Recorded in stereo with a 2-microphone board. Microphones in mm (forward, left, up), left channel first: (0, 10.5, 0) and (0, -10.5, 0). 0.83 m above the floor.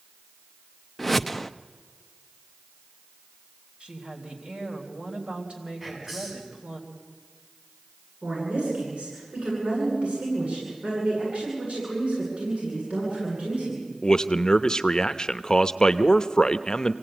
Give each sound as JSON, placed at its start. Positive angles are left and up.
{"t": 1.0, "sound": "a whoosh", "side_deg": 10, "distance_m": 0.6}
{"t": 3.8, "sound": "a woman speaking", "side_deg": -75, "distance_m": 3.5}
{"t": 5.8, "sound": "whispering", "side_deg": -20, "distance_m": 7.0}
{"t": 8.2, "sound": "a woman speaking", "side_deg": -80, "distance_m": 10.0}
{"t": 14.0, "sound": "a man speaking", "side_deg": 35, "distance_m": 0.7}